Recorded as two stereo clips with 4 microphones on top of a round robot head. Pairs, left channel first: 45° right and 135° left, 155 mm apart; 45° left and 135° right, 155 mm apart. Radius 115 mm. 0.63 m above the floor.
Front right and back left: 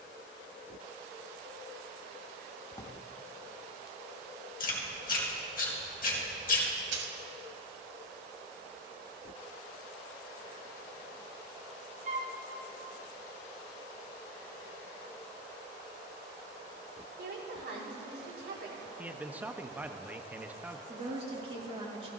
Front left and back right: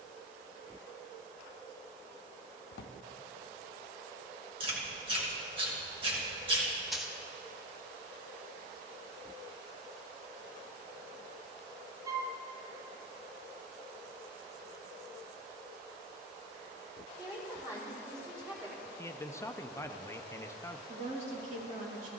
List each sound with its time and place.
2.7 s a drawer: 25° left, 0.7 m
4.6 s chewing: 75° right, 2.5 m
6.9 s a dropped coin: 135° left, 1.3 m
12.1 s a flute: 160° left, 1.9 m
17.2 s a woman speaking: 150° left, 4.5 m
19.0 s a man speaking: 75° left, 0.8 m
20.9 s a woman speaking: 175° right, 2.5 m